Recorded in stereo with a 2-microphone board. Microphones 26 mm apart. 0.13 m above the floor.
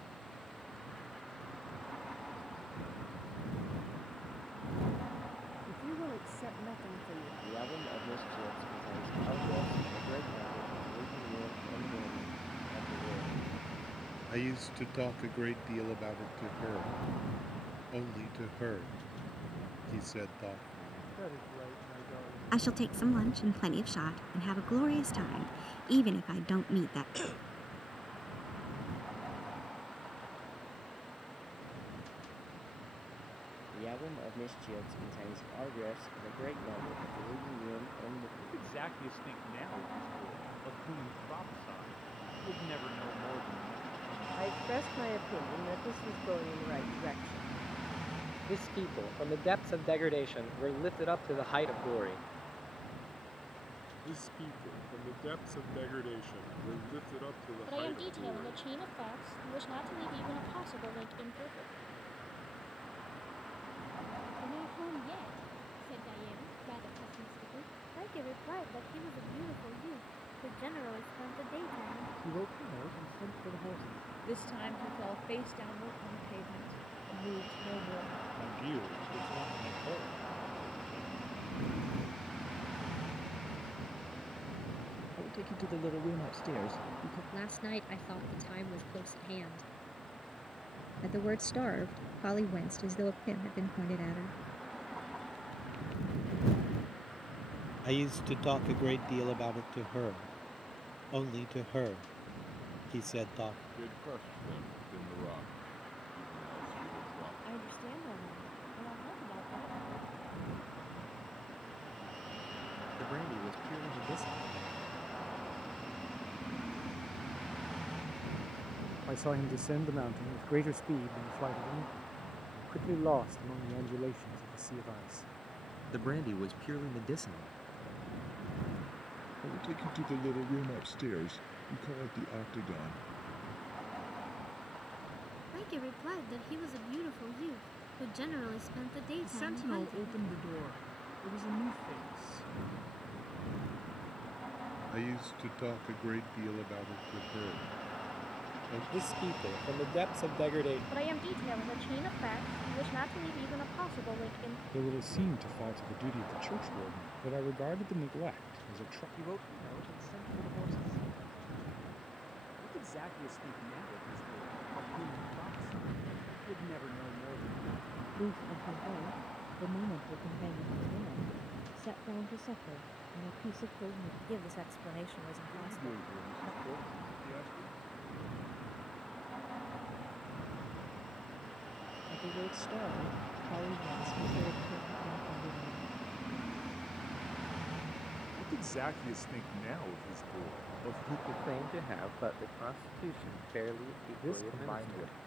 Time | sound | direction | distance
5.7 | a woman speaking | 5° right (ahead or behind) | ?
7.4 | a man speaking | 70° left (ahead or behind) | ?
14.3 | a man speaking | centre (ahead or behind) | ?
21.2 | a woman speaking | 80° left | ?
22.5 | a woman speaking | 20° left (ahead or behind) | ?
27.1 | a cough | 10° left (ahead or behind) | ?
33.7 | a man speaking | 25° right (ahead or behind) | ?
38.4 | a man speaking | 55° left (ahead or behind) | ?
44.4 | a woman speaking | 50° right (ahead or behind) | ?
48.5 | a man speaking | 30° left (ahead or behind) | ?
54.0 | a man speaking | 30° left (ahead or behind) | ?
57.7 | a woman speaking | 15° right (ahead or behind) | ?
64.4 | a woman speaking | 45° right (ahead or behind) | ?
68.0 | a woman speaking | 80° left | ?
72.2 | a man speaking | 60° left (ahead or behind) | ?
74.3 | a woman speaking | 50° left (ahead or behind) | ?
78.4 | a man speaking | 10° right (ahead or behind) | ?
85.2 | a man speaking | 35° left (ahead or behind) | ?
87.3 | a woman speaking | 55° left (ahead or behind) | ?
91.0 | a woman speaking | 35° left (ahead or behind) | ?
97.8 | a man speaking | 20° left (ahead or behind) | ?
103.8 | a man speaking | 45° right (ahead or behind) | ?
107.4 | a woman speaking | 65° left (ahead or behind) | ?
113.0 | a man speaking | 25° right (ahead or behind) | ?
119.1 | a man speaking | 40° right (ahead or behind) | ?
125.9 | a man speaking | 20° left (ahead or behind) | ?
129.4 | a man speaking | 15° right (ahead or behind) | ?
135.5 | a woman speaking | 10° right (ahead or behind) | ?
139.2 | a woman speaking | 25° right (ahead or behind) | ?
144.9 | a man speaking | 35° right (ahead or behind) | ?
148.9 | a man speaking | 20° right (ahead or behind) | ?
150.9 | a woman speaking | 35° left (ahead or behind) | ?
154.7 | a man speaking | 25° right (ahead or behind) | ?
159.2 | a man speaking | 25° left (ahead or behind) | ?
162.6 | a man speaking | centre (ahead or behind) | ?
168.2 | a woman speaking | 20° left (ahead or behind) | ?
174.2 | a woman speaking | 10° left (ahead or behind) | ?
175.5 | a man speaking | 20° right (ahead or behind) | ?
182.1 | a woman speaking | 25° right (ahead or behind) | ?
188.3 | a man speaking | 25° left (ahead or behind) | ?
191.3 | a man speaking | 40° right (ahead or behind) | ?
194.2 | a man speaking | 75° left (ahead or behind) | ?